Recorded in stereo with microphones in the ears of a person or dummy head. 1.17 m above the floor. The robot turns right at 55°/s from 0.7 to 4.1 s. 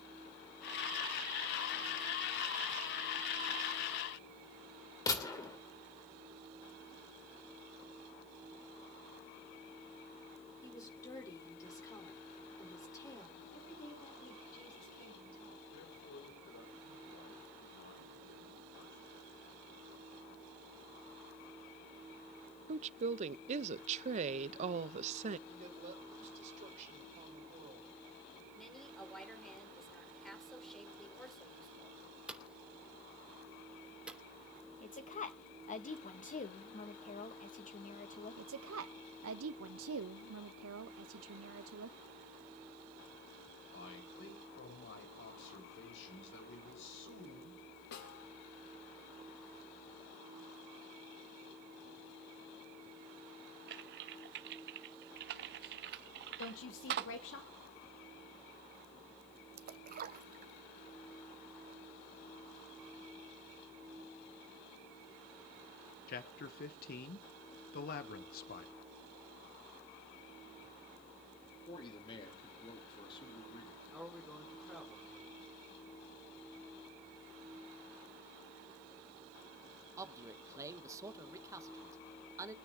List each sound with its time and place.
5.1 s a gunshot: 25° left (ahead or behind), 3 m
10.6 s a woman speaking: 20° left (ahead or behind), 3.5 m
13.5 s a woman speaking: 55° left (ahead or behind), 7.5 m
15.7 s a man speaking: 70° left (ahead or behind), 5 m
22.7 s a woman speaking: 35° right (ahead or behind), 0.6 m
25.5 s a woman speaking: 35° right (ahead or behind), 4 m
28.5 s a woman speaking: 5° left (ahead or behind), 3.5 m
32.3 s hammering: 5° right (ahead or behind), 3 m
34.8 s a woman speaking: 35° left (ahead or behind), 1.7 m
38.4 s a woman speaking: 75° right (ahead or behind), 0.8 m
43.7 s a man speaking: 75° left (ahead or behind), 6.5 m
47.9 s a snare drum: 55° left (ahead or behind), 1.5 m
53.7 s typing on a keyboard: 60° right (ahead or behind), 0.6 m
56.4 s a woman speaking: 65° left (ahead or behind), 1.5 m
59.6 s a splash: 45° right (ahead or behind), 0.9 m
66.1 s a man speaking: 50° left (ahead or behind), 1.0 m
71.7 s a man speaking: 30° left (ahead or behind), 3 m
73.9 s a man speaking: centre (ahead or behind), 4 m
80.0 s a man speaking: 15° right (ahead or behind), 1.0 m